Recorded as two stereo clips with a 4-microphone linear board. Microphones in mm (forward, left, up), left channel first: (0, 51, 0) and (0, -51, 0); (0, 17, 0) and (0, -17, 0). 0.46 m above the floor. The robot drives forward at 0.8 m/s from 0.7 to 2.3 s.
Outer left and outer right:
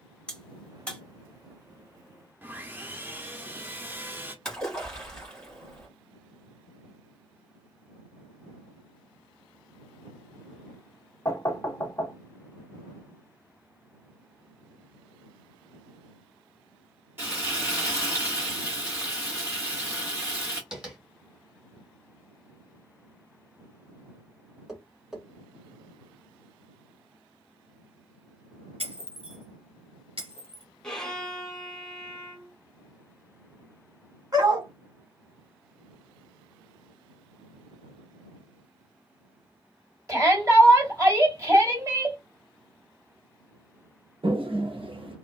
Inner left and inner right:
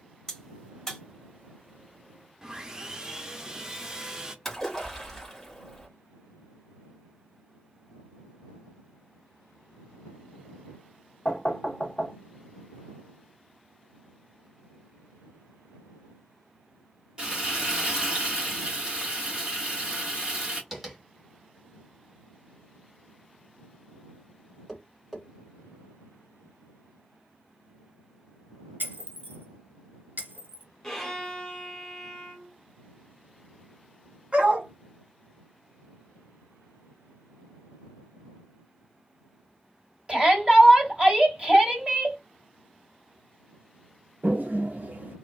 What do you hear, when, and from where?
0.3 s a crack: 10° left (ahead or behind), 1.3 m
2.4 s sawing: 20° right (ahead or behind), 0.6 m
4.5 s a splash: 5° left (ahead or behind), 1.7 m
11.2 s knocking: 30° left (ahead or behind), 0.8 m
17.2 s frying: 25° right (ahead or behind), 1.8 m
20.7 s tapping: 10° right (ahead or behind), 1.5 m
24.7 s tapping: 5° right (ahead or behind), 1.9 m
28.8 s breaking glass: 80° right, 1.4 m
30.8 s a violin: 5° left (ahead or behind), 1.1 m
34.3 s a dog barking: 40° right (ahead or behind), 1.1 m
40.1 s a shout: 35° right (ahead or behind), 2.5 m
44.2 s a toilet flushing: 65° right (ahead or behind), 0.7 m